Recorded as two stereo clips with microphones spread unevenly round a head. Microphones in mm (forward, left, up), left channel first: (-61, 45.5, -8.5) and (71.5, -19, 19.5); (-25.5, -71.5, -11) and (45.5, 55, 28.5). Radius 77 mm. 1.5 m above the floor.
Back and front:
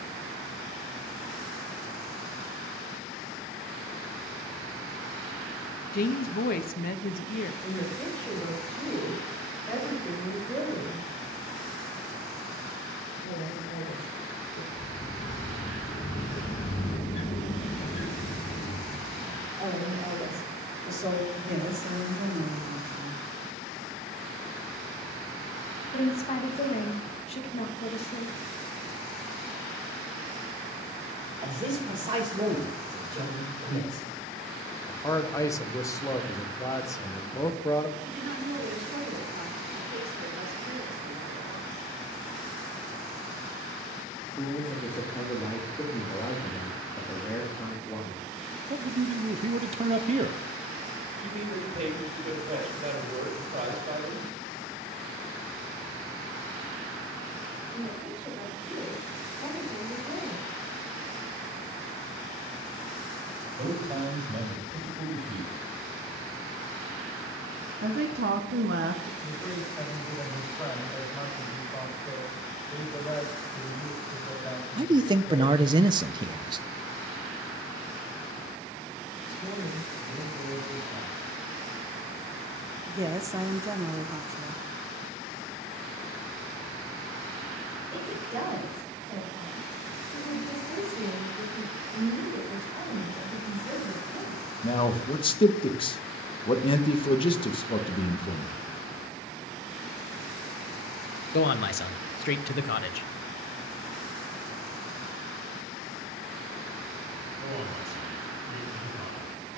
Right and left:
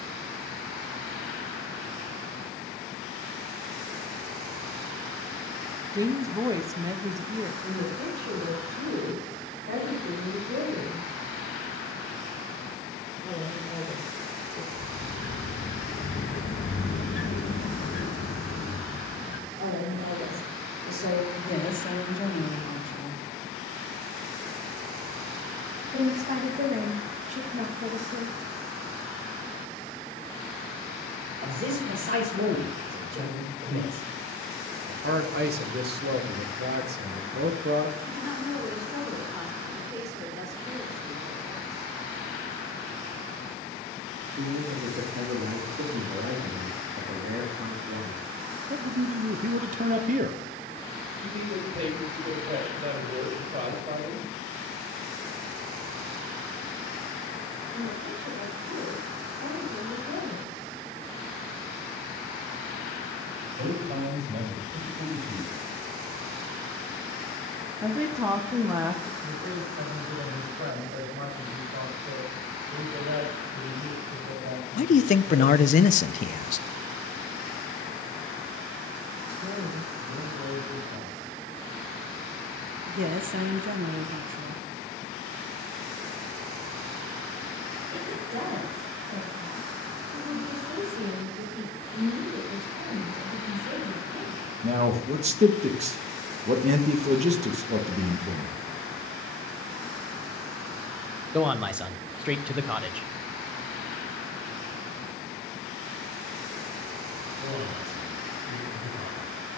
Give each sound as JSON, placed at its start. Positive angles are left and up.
{"t": 5.9, "sound": "a woman speaking", "azimuth_deg": 130, "distance_m": 0.8}
{"t": 7.6, "sound": "a woman speaking", "azimuth_deg": 75, "distance_m": 7.0}
{"t": 13.2, "sound": "a woman speaking", "azimuth_deg": 165, "distance_m": 3.5}
{"t": 14.7, "sound": "a sliding door", "azimuth_deg": -155, "distance_m": 1.1}
{"t": 19.6, "sound": "a woman speaking", "azimuth_deg": 40, "distance_m": 5.5}
{"t": 21.4, "sound": "a woman speaking", "azimuth_deg": -60, "distance_m": 2.5}
{"t": 25.9, "sound": "a woman speaking", "azimuth_deg": 105, "distance_m": 1.9}
{"t": 31.4, "sound": "a man speaking", "azimuth_deg": 35, "distance_m": 6.5}
{"t": 34.9, "sound": "a man speaking", "azimuth_deg": 85, "distance_m": 1.3}
{"t": 38.0, "sound": "a woman speaking", "azimuth_deg": 0, "distance_m": 4.0}
{"t": 44.2, "sound": "a man speaking", "azimuth_deg": 75, "distance_m": 2.0}
{"t": 48.7, "sound": "a man speaking", "azimuth_deg": 25, "distance_m": 0.8}
{"t": 51.2, "sound": "a man speaking", "azimuth_deg": 15, "distance_m": 5.5}
{"t": 57.7, "sound": "a woman speaking", "azimuth_deg": 55, "distance_m": 5.5}
{"t": 63.6, "sound": "a man speaking", "azimuth_deg": 25, "distance_m": 7.5}
{"t": 67.8, "sound": "a woman speaking", "azimuth_deg": -10, "distance_m": 1.3}
{"t": 69.2, "sound": "a man speaking", "azimuth_deg": 70, "distance_m": 7.5}
{"t": 74.8, "sound": "a man speaking", "azimuth_deg": -75, "distance_m": 0.6}
{"t": 79.2, "sound": "a man speaking", "azimuth_deg": 55, "distance_m": 4.0}
{"t": 82.9, "sound": "a woman speaking", "azimuth_deg": 40, "distance_m": 0.9}
{"t": 87.9, "sound": "a woman speaking", "azimuth_deg": 45, "distance_m": 5.5}
{"t": 94.6, "sound": "a man speaking", "azimuth_deg": 95, "distance_m": 1.1}
{"t": 101.3, "sound": "a man speaking", "azimuth_deg": 145, "distance_m": 0.7}
{"t": 107.4, "sound": "a man speaking", "azimuth_deg": 25, "distance_m": 6.5}